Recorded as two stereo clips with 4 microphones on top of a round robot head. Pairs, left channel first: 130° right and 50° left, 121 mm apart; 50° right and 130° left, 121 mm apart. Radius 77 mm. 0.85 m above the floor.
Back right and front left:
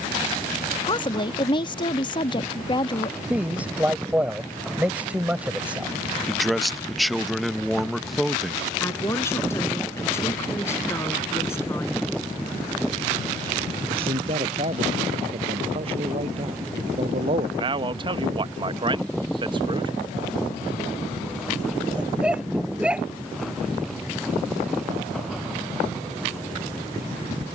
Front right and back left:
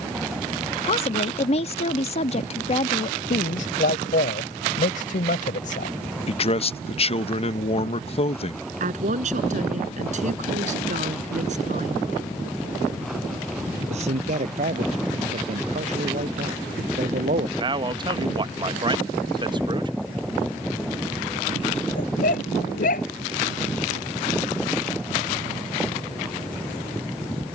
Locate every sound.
0.8 s a woman speaking: 80° right
3.3 s a man speaking: 30° right
6.3 s a man speaking: 40° right
8.8 s a woman speaking: 160° left
13.9 s a man speaking: 95° left
17.6 s a man speaking: 90° left
21.9 s a dog barking: 30° right